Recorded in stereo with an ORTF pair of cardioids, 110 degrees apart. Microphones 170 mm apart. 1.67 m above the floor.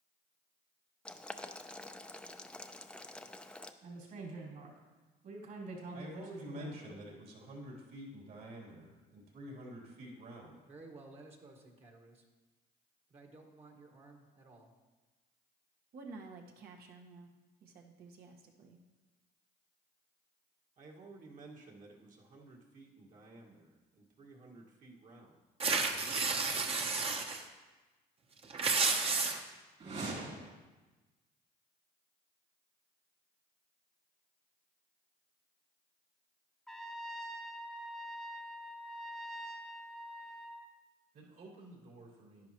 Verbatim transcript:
I'm a stranger in Europe. Will you kindly tell I me have which is already the way? mentioned that it was one hundred feet in diameter and three hundred feet round. Very well, let us go, said Cataroos. But I don't want your arm at all. Wouldn't I like to capture him, though? He said enthusiastically. I have already mentioned that it was one hundred feet in diameter and three hundred feet round. Then open the door for me.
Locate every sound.
1.1 s boiling: 5° left, 0.5 m
3.8 s a woman speaking: 60° right, 4 m
5.9 s a man speaking: 65° right, 3.5 m
10.7 s a man speaking: 40° right, 1.5 m
15.9 s a woman speaking: 70° right, 1.5 m
20.8 s a man speaking: 50° right, 1.8 m
25.6 s tearing paper: 35° right, 1.0 m
29.8 s a whoosh: 40° right, 2 m
36.7 s a trumpet: straight ahead, 0.8 m
41.1 s a man speaking: 70° right, 4 m